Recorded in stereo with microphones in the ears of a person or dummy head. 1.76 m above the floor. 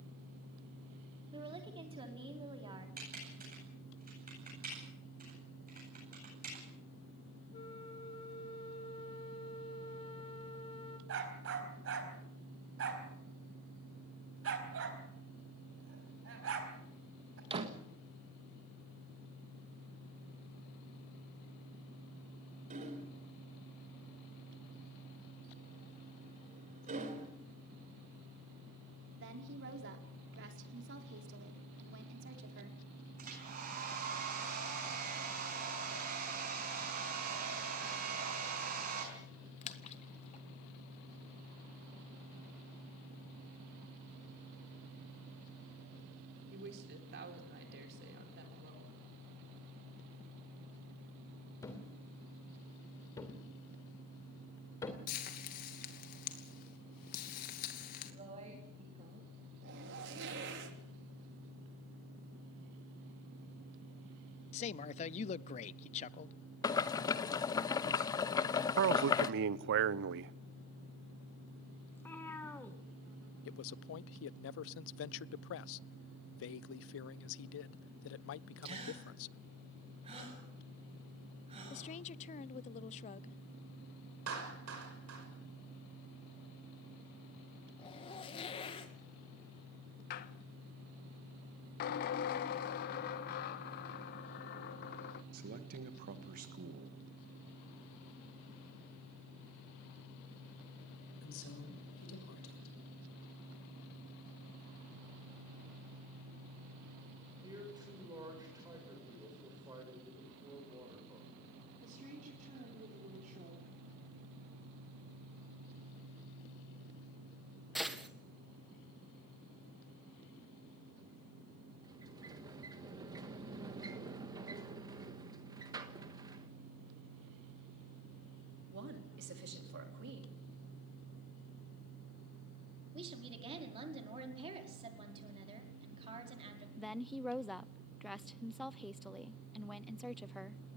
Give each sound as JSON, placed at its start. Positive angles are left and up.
{"t": 1.3, "sound": "a woman speaking", "side_deg": -30, "distance_m": 3.0}
{"t": 3.0, "sound": "typing on a keyboard", "side_deg": -50, "distance_m": 9.0}
{"t": 7.5, "sound": "a flute", "side_deg": 35, "distance_m": 3.0}
{"t": 11.1, "sound": "a dog barking", "side_deg": -75, "distance_m": 4.5}
{"t": 17.5, "sound": "a door slam", "side_deg": -30, "distance_m": 1.6}
{"t": 22.7, "sound": "hammering", "side_deg": -40, "distance_m": 3.5}
{"t": 29.1, "sound": "a woman speaking", "side_deg": -65, "distance_m": 4.5}
{"t": 33.2, "sound": "a hair dryer", "side_deg": -50, "distance_m": 5.0}
{"t": 39.6, "sound": "a splash", "side_deg": 40, "distance_m": 1.6}
{"t": 46.5, "sound": "a woman speaking", "side_deg": -55, "distance_m": 4.5}
{"t": 51.6, "sound": "a thud", "side_deg": 15, "distance_m": 2.5}
{"t": 55.1, "sound": "frying", "side_deg": 55, "distance_m": 2.5}
{"t": 58.1, "sound": "a woman speaking", "side_deg": -40, "distance_m": 3.5}
{"t": 59.6, "sound": "a zipper", "side_deg": -65, "distance_m": 3.5}
{"t": 64.5, "sound": "a man speaking", "side_deg": 40, "distance_m": 0.7}
{"t": 66.6, "sound": "boiling", "side_deg": 20, "distance_m": 0.8}
{"t": 68.8, "sound": "a man speaking", "side_deg": -60, "distance_m": 0.8}
{"t": 71.9, "sound": "a cat meowing", "side_deg": 15, "distance_m": 2.0}
{"t": 73.5, "sound": "a man speaking", "side_deg": 75, "distance_m": 0.5}
{"t": 78.6, "sound": "a gasp", "side_deg": -30, "distance_m": 8.0}
{"t": 81.7, "sound": "a woman speaking", "side_deg": 45, "distance_m": 0.6}
{"t": 84.3, "sound": "a clap", "side_deg": -80, "distance_m": 6.0}
{"t": 87.8, "sound": "a zipper", "side_deg": 35, "distance_m": 2.5}
{"t": 90.1, "sound": "a squeak", "side_deg": 55, "distance_m": 1.2}
{"t": 95.3, "sound": "a man speaking", "side_deg": -50, "distance_m": 1.5}
{"t": 101.2, "sound": "a woman speaking", "side_deg": 80, "distance_m": 6.5}
{"t": 107.4, "sound": "a man speaking", "side_deg": -25, "distance_m": 7.0}
{"t": 111.8, "sound": "a woman speaking", "side_deg": -40, "distance_m": 4.5}
{"t": 117.8, "sound": "a gunshot", "side_deg": 0, "distance_m": 1.8}
{"t": 121.8, "sound": "a sliding door", "side_deg": -25, "distance_m": 1.4}
{"t": 128.7, "sound": "a woman speaking", "side_deg": -65, "distance_m": 4.0}
{"t": 132.9, "sound": "a woman speaking", "side_deg": -25, "distance_m": 5.0}
{"t": 136.8, "sound": "a woman speaking", "side_deg": 5, "distance_m": 0.5}